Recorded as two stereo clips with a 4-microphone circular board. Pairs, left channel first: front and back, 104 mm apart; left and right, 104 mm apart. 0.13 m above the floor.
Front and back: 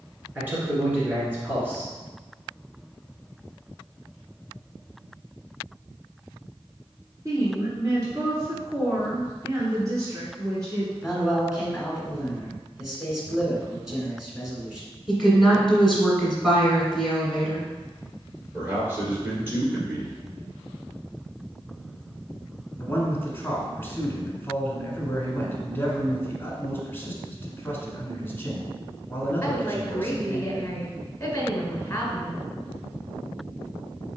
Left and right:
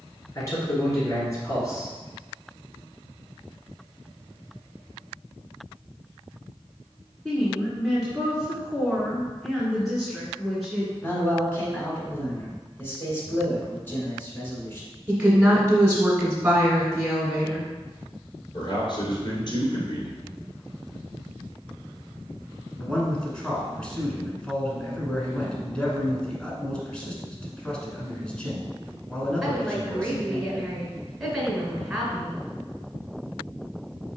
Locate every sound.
0.3 s a man speaking: 120° left, 1.7 m
7.2 s a woman speaking: straight behind, 1.6 m
11.0 s a man speaking: 110° left, 1.6 m
15.1 s a woman speaking: 100° right, 1.6 m
18.5 s a man speaking: 115° left, 1.8 m
22.8 s a man speaking: 25° left, 1.1 m
29.4 s a woman speaking: 10° right, 1.3 m